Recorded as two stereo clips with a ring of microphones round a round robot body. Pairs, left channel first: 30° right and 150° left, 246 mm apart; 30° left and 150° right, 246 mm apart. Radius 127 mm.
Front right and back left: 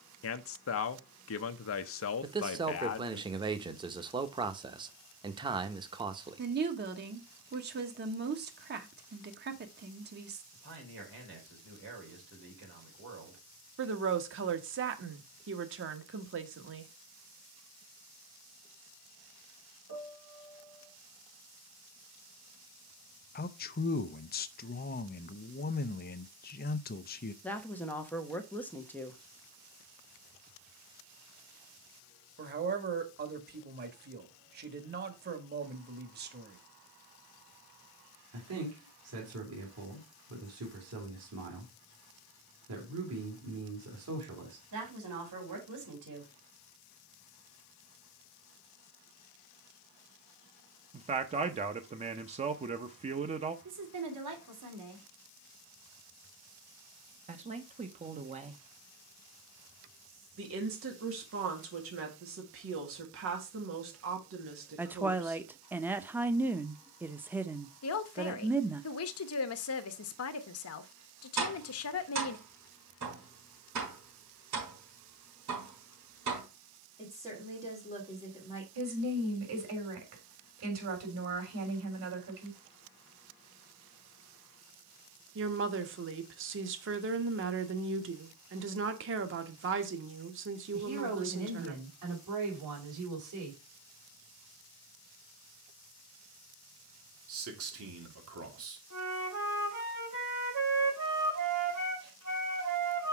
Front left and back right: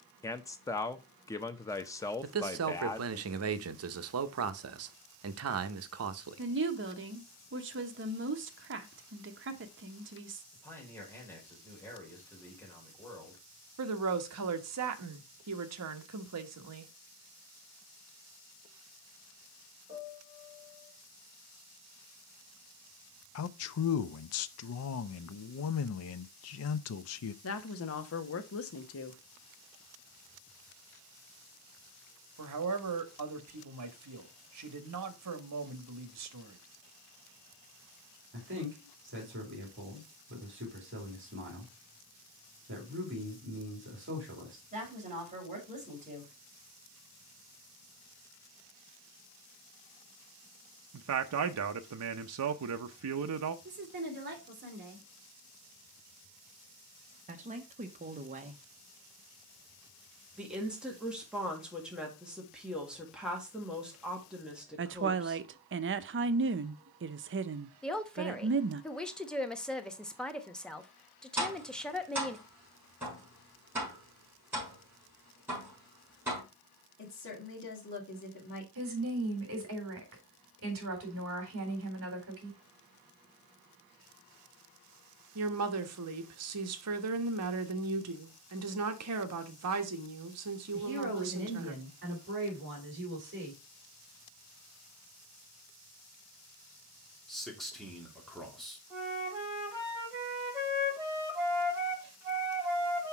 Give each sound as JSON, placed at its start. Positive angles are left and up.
{"t": 0.2, "sound": "a man speaking", "azimuth_deg": -45, "distance_m": 0.6}
{"t": 2.2, "sound": "a man speaking", "azimuth_deg": -140, "distance_m": 0.8}
{"t": 6.4, "sound": "a woman speaking", "azimuth_deg": -175, "distance_m": 1.2}
{"t": 10.5, "sound": "a man speaking", "azimuth_deg": 110, "distance_m": 3.5}
{"t": 13.8, "sound": "a woman speaking", "azimuth_deg": -170, "distance_m": 1.1}
{"t": 19.9, "sound": "a piano", "azimuth_deg": 135, "distance_m": 3.0}
{"t": 23.4, "sound": "a man speaking", "azimuth_deg": 20, "distance_m": 0.6}
{"t": 27.4, "sound": "a woman speaking", "azimuth_deg": 55, "distance_m": 1.1}
{"t": 32.4, "sound": "a man speaking", "azimuth_deg": -160, "distance_m": 1.4}
{"t": 38.3, "sound": "a man speaking", "azimuth_deg": 170, "distance_m": 3.0}
{"t": 44.7, "sound": "a woman speaking", "azimuth_deg": 150, "distance_m": 4.0}
{"t": 50.9, "sound": "a man speaking", "azimuth_deg": -145, "distance_m": 0.6}
{"t": 53.6, "sound": "a woman speaking", "azimuth_deg": 160, "distance_m": 2.5}
{"t": 57.3, "sound": "a woman speaking", "azimuth_deg": -175, "distance_m": 0.9}
{"t": 60.4, "sound": "a woman speaking", "azimuth_deg": 125, "distance_m": 1.9}
{"t": 64.8, "sound": "a woman speaking", "azimuth_deg": -130, "distance_m": 0.7}
{"t": 67.8, "sound": "a man speaking", "azimuth_deg": -55, "distance_m": 0.8}
{"t": 71.4, "sound": "tapping", "azimuth_deg": 130, "distance_m": 4.5}
{"t": 77.0, "sound": "a woman speaking", "azimuth_deg": 75, "distance_m": 2.5}
{"t": 78.8, "sound": "a woman speaking", "azimuth_deg": 175, "distance_m": 3.5}
{"t": 85.3, "sound": "a woman speaking", "azimuth_deg": -170, "distance_m": 1.2}
{"t": 90.7, "sound": "a woman speaking", "azimuth_deg": 165, "distance_m": 3.5}
{"t": 97.3, "sound": "a man speaking", "azimuth_deg": 120, "distance_m": 2.5}
{"t": 98.9, "sound": "a flute", "azimuth_deg": 130, "distance_m": 4.5}